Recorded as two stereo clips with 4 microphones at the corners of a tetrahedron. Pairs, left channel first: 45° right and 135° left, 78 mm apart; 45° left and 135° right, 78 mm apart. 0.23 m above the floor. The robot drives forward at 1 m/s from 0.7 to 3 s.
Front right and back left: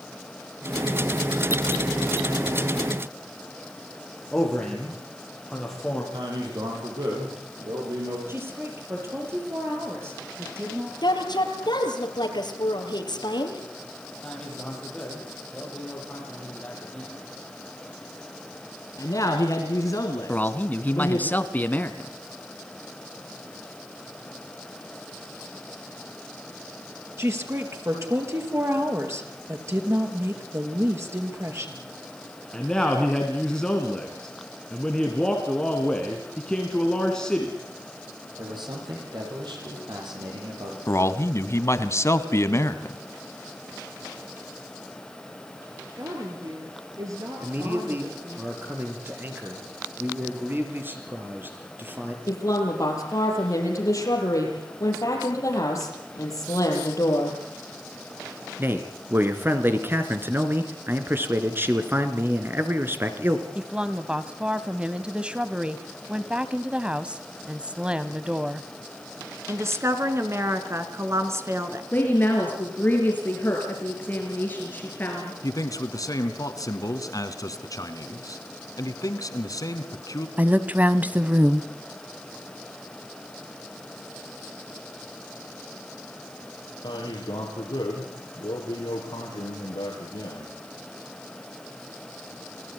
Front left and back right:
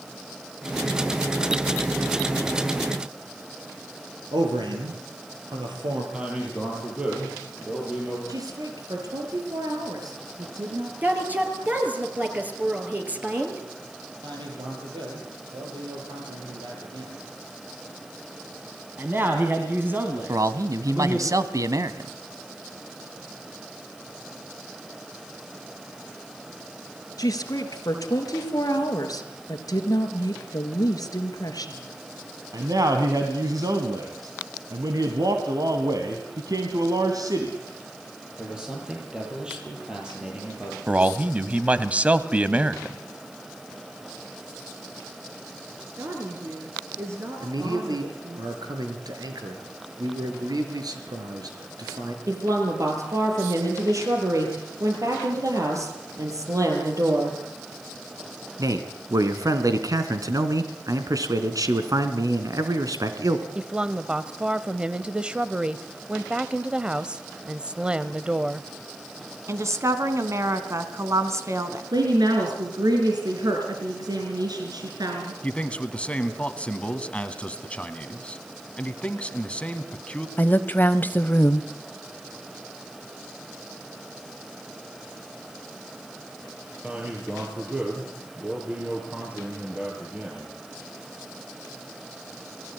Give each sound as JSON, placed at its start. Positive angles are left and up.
{"t": 4.3, "sound": "a man speaking", "azimuth_deg": -130, "distance_m": 6.0}
{"t": 6.1, "sound": "a man speaking", "azimuth_deg": 150, "distance_m": 8.5}
{"t": 8.3, "sound": "a woman speaking", "azimuth_deg": -170, "distance_m": 5.5}
{"t": 11.0, "sound": "a woman speaking", "azimuth_deg": -65, "distance_m": 5.0}
{"t": 14.2, "sound": "a man speaking", "azimuth_deg": -125, "distance_m": 8.0}
{"t": 19.0, "sound": "a man speaking", "azimuth_deg": -80, "distance_m": 2.5}
{"t": 20.3, "sound": "a man speaking", "azimuth_deg": -110, "distance_m": 1.7}
{"t": 27.2, "sound": "a woman speaking", "azimuth_deg": 80, "distance_m": 4.0}
{"t": 32.5, "sound": "a man speaking", "azimuth_deg": -125, "distance_m": 2.5}
{"t": 38.4, "sound": "a man speaking", "azimuth_deg": 145, "distance_m": 9.0}
{"t": 40.9, "sound": "a man speaking", "azimuth_deg": -70, "distance_m": 1.4}
{"t": 46.0, "sound": "a woman speaking", "azimuth_deg": 175, "distance_m": 3.5}
{"t": 47.4, "sound": "a man speaking", "azimuth_deg": -165, "distance_m": 5.0}
{"t": 52.3, "sound": "a woman speaking", "azimuth_deg": -90, "distance_m": 7.0}
{"t": 58.6, "sound": "a man speaking", "azimuth_deg": -165, "distance_m": 2.5}
{"t": 63.5, "sound": "a woman speaking", "azimuth_deg": 175, "distance_m": 1.0}
{"t": 69.5, "sound": "a woman speaking", "azimuth_deg": 180, "distance_m": 2.5}
{"t": 71.9, "sound": "a woman speaking", "azimuth_deg": -110, "distance_m": 4.5}
{"t": 75.4, "sound": "a man speaking", "azimuth_deg": -25, "distance_m": 2.0}
{"t": 80.4, "sound": "a woman speaking", "azimuth_deg": 90, "distance_m": 1.0}
{"t": 86.8, "sound": "a man speaking", "azimuth_deg": -65, "distance_m": 5.0}